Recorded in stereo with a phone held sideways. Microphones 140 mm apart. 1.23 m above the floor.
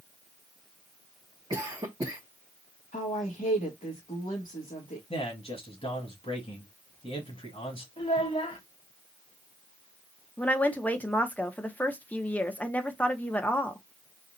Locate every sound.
1.5 s a cough: 35° right (ahead or behind), 0.9 m
2.9 s a woman speaking: 70° left (ahead or behind), 1.6 m
5.1 s a man speaking: 45° left (ahead or behind), 2.0 m
8.0 s a child speaking: 50° left (ahead or behind), 2.0 m
10.4 s a woman speaking: 10° left (ahead or behind), 0.9 m